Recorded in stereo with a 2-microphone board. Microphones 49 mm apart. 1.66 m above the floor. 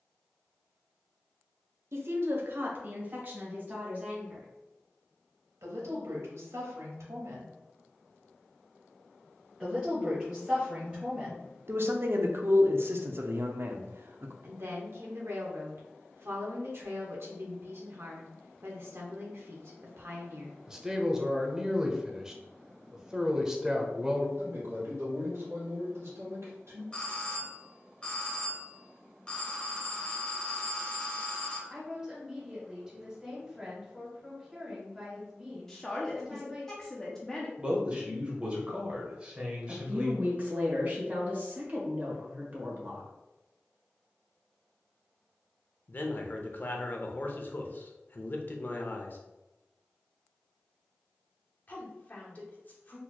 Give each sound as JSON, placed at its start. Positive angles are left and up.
{"t": 1.9, "sound": "a woman speaking", "side_deg": -70, "distance_m": 0.6}
{"t": 5.6, "sound": "a woman speaking", "side_deg": -85, "distance_m": 1.1}
{"t": 9.6, "sound": "a woman speaking", "side_deg": -20, "distance_m": 1.0}
{"t": 11.7, "sound": "a man speaking", "side_deg": -55, "distance_m": 0.5}
{"t": 14.4, "sound": "a woman speaking", "side_deg": -65, "distance_m": 0.7}
{"t": 20.7, "sound": "a man speaking", "side_deg": -10, "distance_m": 0.6}
{"t": 24.4, "sound": "a man speaking", "side_deg": -65, "distance_m": 1.6}
{"t": 26.9, "sound": "a doorbell", "side_deg": 20, "distance_m": 0.8}
{"t": 31.7, "sound": "a woman speaking", "side_deg": -10, "distance_m": 1.5}
{"t": 35.7, "sound": "a woman speaking", "side_deg": 10, "distance_m": 0.6}
{"t": 37.6, "sound": "a man speaking", "side_deg": -25, "distance_m": 0.9}
{"t": 39.7, "sound": "a woman speaking", "side_deg": -40, "distance_m": 1.2}
{"t": 45.9, "sound": "a man speaking", "side_deg": 40, "distance_m": 0.6}
{"t": 51.7, "sound": "a woman speaking", "side_deg": 40, "distance_m": 1.1}